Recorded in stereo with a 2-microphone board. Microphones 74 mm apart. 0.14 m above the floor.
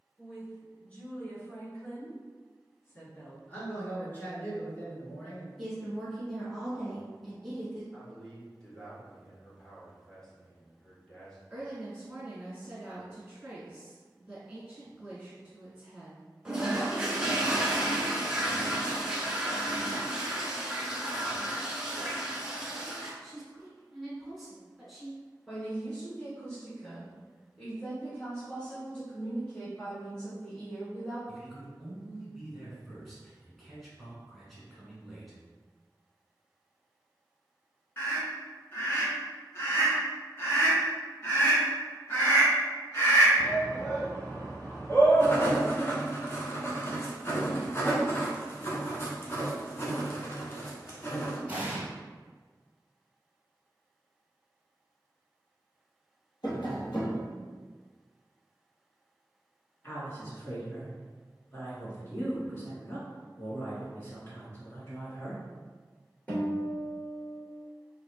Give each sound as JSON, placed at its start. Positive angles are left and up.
{"t": 0.2, "sound": "a woman speaking", "side_deg": 10, "distance_m": 1.8}
{"t": 3.5, "sound": "a man speaking", "side_deg": 25, "distance_m": 1.8}
{"t": 5.6, "sound": "a woman speaking", "side_deg": 0, "distance_m": 1.3}
{"t": 7.9, "sound": "a man speaking", "side_deg": 10, "distance_m": 1.6}
{"t": 11.5, "sound": "a woman speaking", "side_deg": -15, "distance_m": 1.8}
{"t": 16.4, "sound": "a toilet flushing", "side_deg": -10, "distance_m": 0.7}
{"t": 23.2, "sound": "a woman speaking", "side_deg": 0, "distance_m": 1.3}
{"t": 25.5, "sound": "a woman speaking", "side_deg": 15, "distance_m": 1.5}
{"t": 31.3, "sound": "a man speaking", "side_deg": 0, "distance_m": 1.3}
{"t": 38.0, "sound": "a scream", "side_deg": 35, "distance_m": 1.5}
{"t": 43.4, "sound": "a shout", "side_deg": 40, "distance_m": 1.8}
{"t": 45.2, "sound": "writing", "side_deg": 35, "distance_m": 1.0}
{"t": 51.5, "sound": "an explosion", "side_deg": -20, "distance_m": 0.9}
{"t": 56.4, "sound": "tapping", "side_deg": 70, "distance_m": 1.3}
{"t": 59.8, "sound": "a woman speaking", "side_deg": 30, "distance_m": 1.6}
{"t": 66.3, "sound": "a guitar", "side_deg": 15, "distance_m": 1.9}